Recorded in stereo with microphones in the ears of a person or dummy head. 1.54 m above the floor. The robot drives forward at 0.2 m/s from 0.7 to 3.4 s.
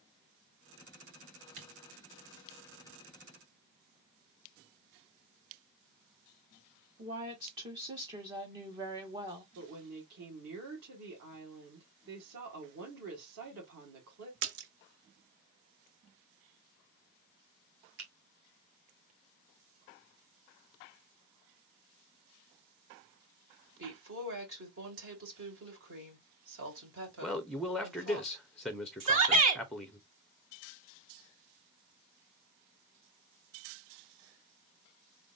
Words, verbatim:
Wyatt's two sisters I knew very well. But when they came nearer to the island, they saw a wondrous sight upon the cliffs. Beat four eggs with one tablespoonful of cream, salt and pepper. Well, you will after this, said Mister Crocker, happily.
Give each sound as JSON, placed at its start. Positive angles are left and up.
{"t": 1.6, "sound": "a dropped coin", "side_deg": -70, "distance_m": 3.0}
{"t": 7.0, "sound": "a woman speaking", "side_deg": -20, "distance_m": 1.4}
{"t": 9.6, "sound": "a woman speaking", "side_deg": -85, "distance_m": 1.5}
{"t": 14.4, "sound": "a splash", "side_deg": -60, "distance_m": 0.6}
{"t": 18.0, "sound": "a finger snap", "side_deg": -70, "distance_m": 1.5}
{"t": 23.8, "sound": "a woman speaking", "side_deg": -65, "distance_m": 1.9}
{"t": 27.2, "sound": "a man speaking", "side_deg": 5, "distance_m": 0.6}
{"t": 29.0, "sound": "a shout", "side_deg": -35, "distance_m": 0.7}